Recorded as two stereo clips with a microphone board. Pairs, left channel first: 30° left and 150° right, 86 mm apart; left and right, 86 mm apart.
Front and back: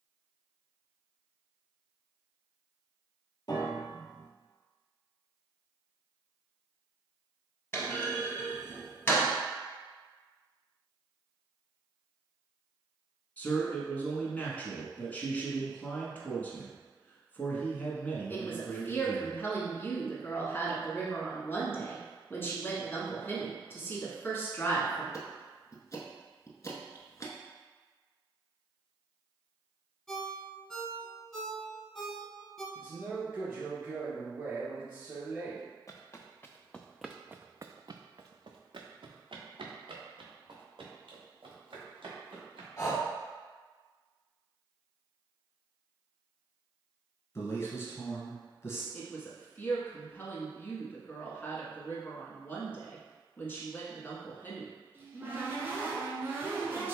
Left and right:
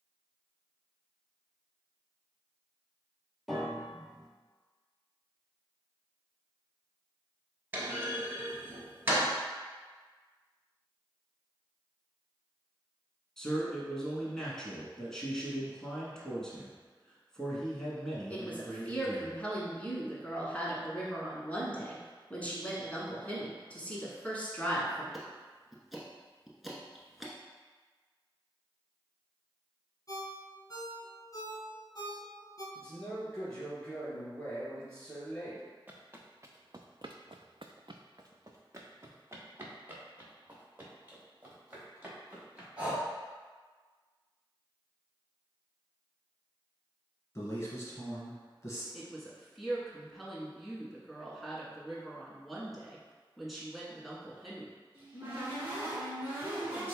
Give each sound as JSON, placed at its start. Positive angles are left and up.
{"t": 3.5, "sound": "a piano", "azimuth_deg": 0, "distance_m": 1.6}
{"t": 7.7, "sound": "a clunk", "azimuth_deg": -25, "distance_m": 1.9}
{"t": 13.4, "sound": "a man speaking", "azimuth_deg": 20, "distance_m": 1.1}
{"t": 18.3, "sound": "a woman speaking", "azimuth_deg": 40, "distance_m": 1.1}
{"t": 25.1, "sound": "ticking", "azimuth_deg": 0, "distance_m": 0.9}
{"t": 30.1, "sound": "a ringtone", "azimuth_deg": 115, "distance_m": 1.3}
{"t": 32.8, "sound": "a man speaking", "azimuth_deg": 165, "distance_m": 2.0}
{"t": 35.9, "sound": "footsteps", "azimuth_deg": -20, "distance_m": 0.9}
{"t": 42.8, "sound": "breathing", "azimuth_deg": -20, "distance_m": 1.5}
{"t": 47.4, "sound": "a man speaking", "azimuth_deg": 65, "distance_m": 1.5}
{"t": 48.9, "sound": "a woman speaking", "azimuth_deg": 0, "distance_m": 1.2}
{"t": 54.9, "sound": "a cupboard door", "azimuth_deg": -115, "distance_m": 1.4}